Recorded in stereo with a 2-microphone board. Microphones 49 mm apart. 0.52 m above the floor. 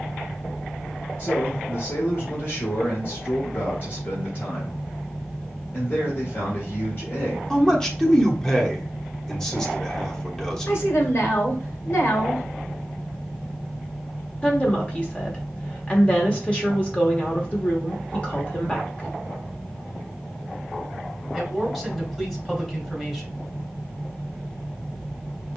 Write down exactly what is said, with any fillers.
So the sailors went ashore and strolled about to spend the time. And there they found a huge egg. How much do you pay? Insisted a half a dozen. I see them now, now. Send him up, he said. And then as Fisher was going out of the room, he called him back. It warps and depletes public information.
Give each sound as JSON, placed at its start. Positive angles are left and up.
{"t": 1.2, "sound": "a man speaking", "side_deg": 45, "distance_m": 1.9}
{"t": 7.5, "sound": "a man speaking", "side_deg": 10, "distance_m": 1.2}
{"t": 10.7, "sound": "a woman speaking", "side_deg": 55, "distance_m": 2.0}
{"t": 14.4, "sound": "a woman speaking", "side_deg": 25, "distance_m": 1.1}
{"t": 21.3, "sound": "a man speaking", "side_deg": 10, "distance_m": 1.7}